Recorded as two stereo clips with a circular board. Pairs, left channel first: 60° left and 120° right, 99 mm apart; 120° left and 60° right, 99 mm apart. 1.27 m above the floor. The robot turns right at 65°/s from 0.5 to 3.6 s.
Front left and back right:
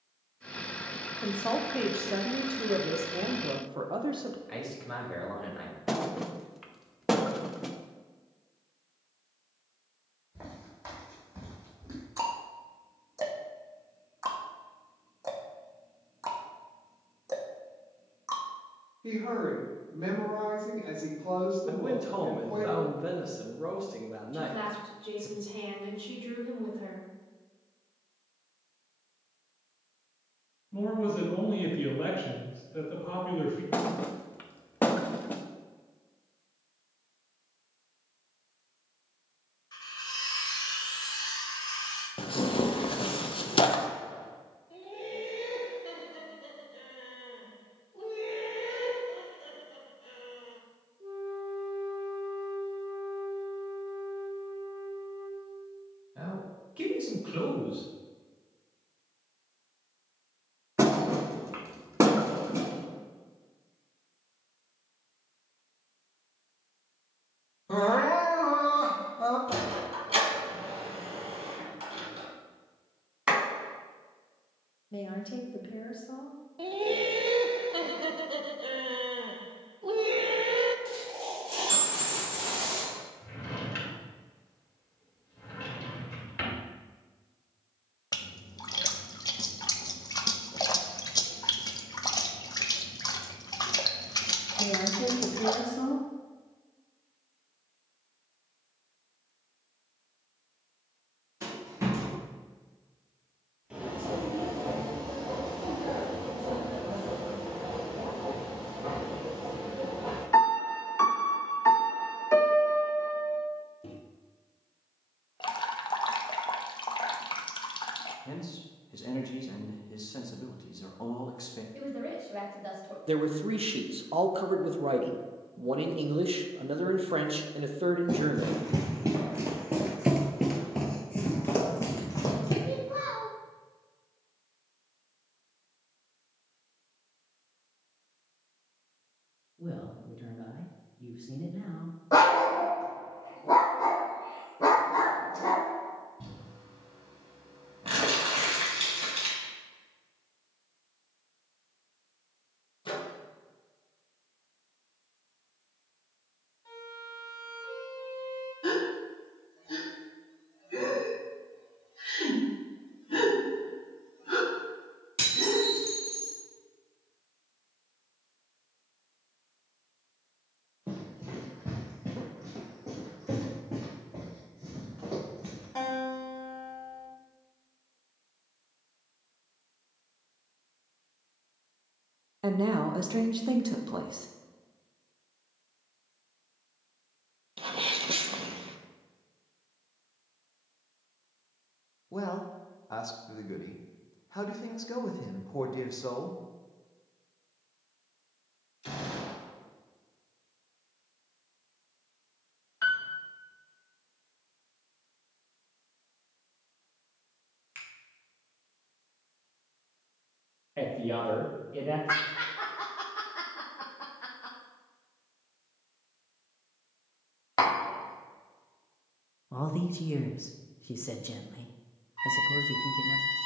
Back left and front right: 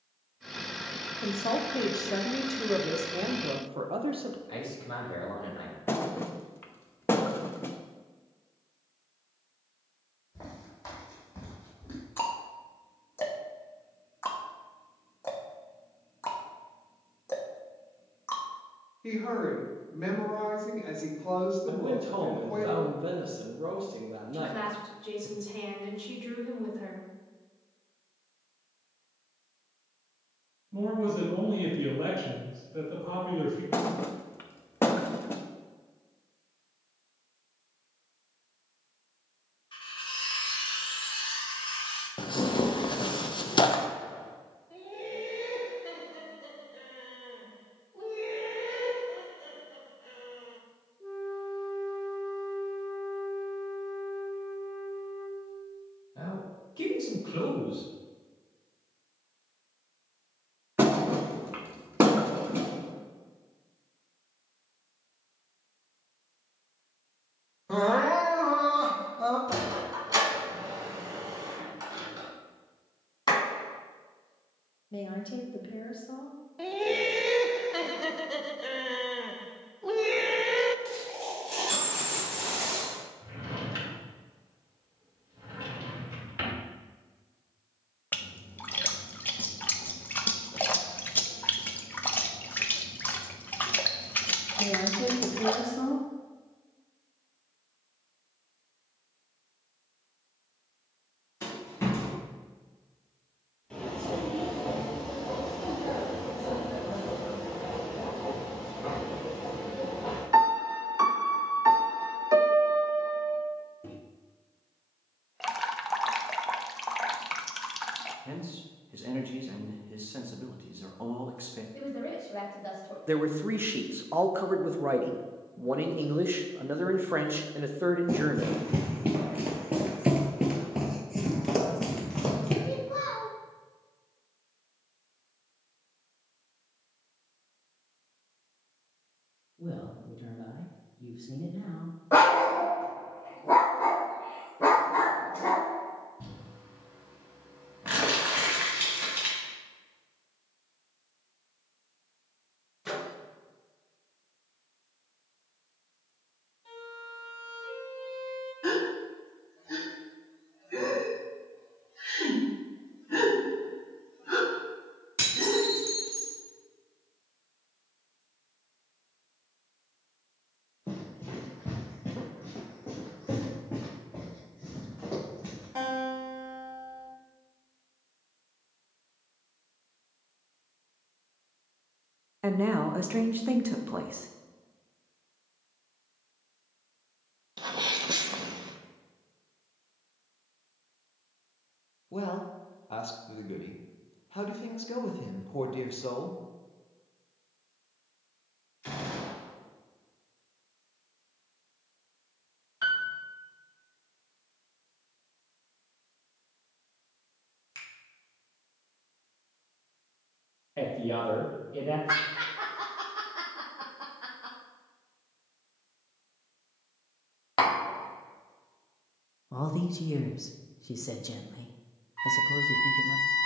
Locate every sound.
1.2 s a woman speaking: 120° left, 0.8 m; by 4.4 s 80° right, 0.8 m
4.5 s a man speaking: 150° left, 2.0 m
5.9 s a thud: 155° left, 0.6 m
10.3 s footsteps: 170° left, 3 m; by 12.0 s 170° right, 2 m
12.2 s ticking: 175° right, 1.0 m
19.0 s a woman speaking: 155° right, 2 m
21.7 s a man speaking: 40° right, 0.7 m
24.3 s a woman speaking: 145° right, 2.5 m
30.7 s a man speaking: 5° right, 2.5 m
33.7 s a thud: 100° left, 0.6 m
39.7 s cutlery clinking: 100° left, 1.0 m
42.2 s tearing paper: 85° left, 0.5 m
44.7 s laughter: 55° left, 2 m
51.0 s a flute: 150° right, 1.0 m
56.1 s a man speaking: 165° left, 2.5 m
60.8 s a thud: 100° right, 1.3 m
67.7 s crying: 35° left, 2.0 m
69.5 s a sliding door: 115° right, 1.6 m
73.3 s a clap: 165° left, 3 m
74.9 s a woman speaking: 90° left, 1.0 m
76.6 s laughter: 150° right, 0.6 m
80.8 s a dropped coin: 155° right, 3 m
83.2 s a drawer: 5° right, 2.0 m
88.1 s a splash: 60° left, 0.5 m
94.6 s a woman speaking: 65° left, 0.9 m
101.4 s a rattle: straight behind, 1.3 m
103.7 s footsteps: straight behind, 1.3 m; by 110.2 s 150° right, 6 m
110.3 s a piano: straight ahead, 0.7 m
113.8 s a microwave: 50° left, 0.6 m
115.4 s dripping: 30° left, 0.5 m
118.2 s a man speaking: 10° left, 1.1 m
121.7 s a woman speaking: straight behind, 2.5 m
123.1 s a man speaking: 125° right, 0.7 m
128.1 s running footsteps: 115° right, 1.8 m; by 132.5 s 45° left, 1.6 m
132.6 s a child speaking: 170° left, 1.5 m
139.6 s a man speaking: 165° left, 3 m
142.1 s a dog barking: 70° left, 1.1 m
146.2 s crumpling: 130° right, 2 m
152.8 s a microwave: 25° left, 1.0 m
156.7 s a violin: 110° left, 1.4 m
158.6 s a gasp: 55° left, 2.5 m
165.2 s dishes clattering: 125° right, 2.0 m
170.9 s running footsteps: 175° left, 1.6 m; by 175.7 s 170° right, 5 m
175.8 s a guitar: 5° left, 2 m
182.4 s a woman speaking: 125° right, 0.6 m
187.6 s a sneeze: 100° right, 0.6 m
192.1 s a man speaking: 115° left, 0.7 m
198.8 s a gunshot: 50° left, 2.5 m
202.8 s a piano: 5° right, 1.4 m
207.8 s a finger snap: 170° left, 1.3 m
210.8 s a man speaking: 175° left, 1.7 m
212.1 s laughter: 5° right, 0.7 m
217.6 s tapping: 100° left, 1.6 m
219.5 s a man speaking: 105° left, 0.6 m
222.2 s a trumpet: 50° left, 2.5 m